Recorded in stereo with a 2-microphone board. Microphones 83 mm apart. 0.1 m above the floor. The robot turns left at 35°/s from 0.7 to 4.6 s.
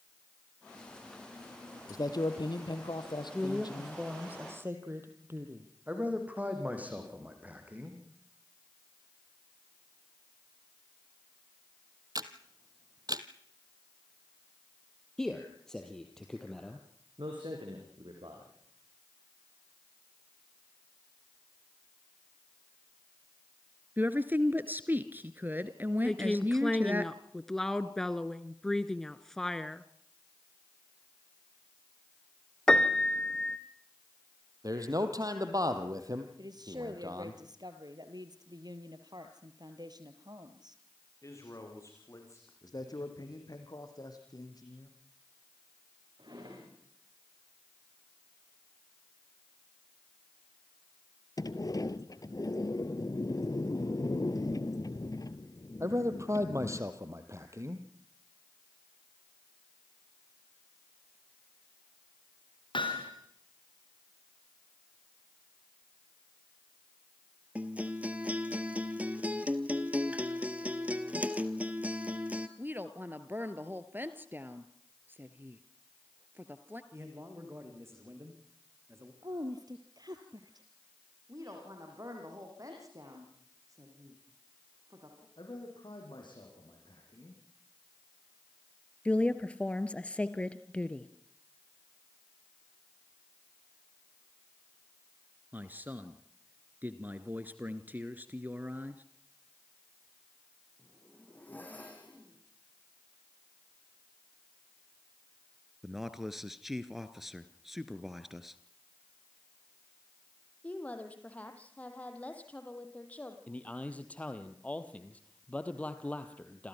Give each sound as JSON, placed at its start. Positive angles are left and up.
{"t": 1.9, "sound": "a man speaking", "azimuth_deg": 130, "distance_m": 3.0}
{"t": 3.3, "sound": "a woman speaking", "azimuth_deg": 15, "distance_m": 3.5}
{"t": 5.9, "sound": "a man speaking", "side_deg": -20, "distance_m": 6.0}
{"t": 12.2, "sound": "a camera shutter", "side_deg": -55, "distance_m": 1.3}
{"t": 15.2, "sound": "a man speaking", "side_deg": 5, "distance_m": 2.5}
{"t": 17.2, "sound": "a man speaking", "side_deg": -75, "distance_m": 5.5}
{"t": 24.0, "sound": "a woman speaking", "side_deg": -25, "distance_m": 1.2}
{"t": 26.0, "sound": "a woman speaking", "side_deg": 5, "distance_m": 1.1}
{"t": 32.7, "sound": "a piano", "side_deg": 10, "distance_m": 1.7}
{"t": 34.6, "sound": "a man speaking", "side_deg": -50, "distance_m": 3.5}
{"t": 36.4, "sound": "a woman speaking", "side_deg": -55, "distance_m": 2.5}
{"t": 41.2, "sound": "a man speaking", "side_deg": 40, "distance_m": 8.0}
{"t": 42.6, "sound": "a man speaking", "side_deg": 55, "distance_m": 5.0}
{"t": 46.2, "sound": "a drawer", "side_deg": -60, "distance_m": 8.0}
{"t": 51.4, "sound": "a sliding door", "side_deg": 50, "distance_m": 1.0}
{"t": 55.8, "sound": "a man speaking", "side_deg": -40, "distance_m": 2.5}
{"t": 62.7, "sound": "hammering", "side_deg": 85, "distance_m": 4.0}
{"t": 67.5, "sound": "a guitar", "side_deg": -15, "distance_m": 1.3}
{"t": 72.6, "sound": "a woman speaking", "side_deg": -25, "distance_m": 1.7}
{"t": 76.9, "sound": "a man speaking", "side_deg": -35, "distance_m": 7.0}
{"t": 79.2, "sound": "a woman speaking", "side_deg": -55, "distance_m": 2.0}
{"t": 81.3, "sound": "a woman speaking", "side_deg": -45, "distance_m": 6.5}
{"t": 85.4, "sound": "a man speaking", "side_deg": 75, "distance_m": 7.0}
{"t": 89.0, "sound": "a woman speaking", "side_deg": 15, "distance_m": 1.6}
{"t": 95.5, "sound": "a man speaking", "side_deg": -20, "distance_m": 1.3}
{"t": 100.8, "sound": "a zipper", "side_deg": 20, "distance_m": 5.5}
{"t": 105.8, "sound": "a man speaking", "side_deg": -5, "distance_m": 1.2}
{"t": 110.6, "sound": "a woman speaking", "side_deg": 20, "distance_m": 3.5}
{"t": 113.5, "sound": "a man speaking", "side_deg": 15, "distance_m": 2.5}